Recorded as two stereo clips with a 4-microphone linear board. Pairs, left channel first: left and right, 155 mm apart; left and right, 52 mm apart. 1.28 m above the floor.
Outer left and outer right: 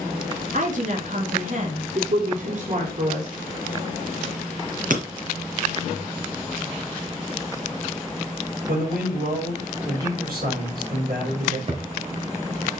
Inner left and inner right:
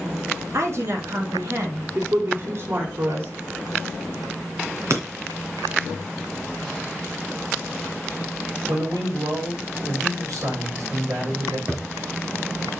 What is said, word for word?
I do not comprehend. This would be too smart for us. When the wind blows, the deeper silence comes out of the day.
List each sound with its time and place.
0.5 s a woman speaking: 55° right (ahead or behind), 2.5 m
1.9 s a woman speaking: 55° right (ahead or behind), 2.5 m
4.9 s breaking glass: 60° right (ahead or behind), 2.5 m
8.7 s a man speaking: 70° right (ahead or behind), 6 m
11.7 s a thud: 40° right (ahead or behind), 3 m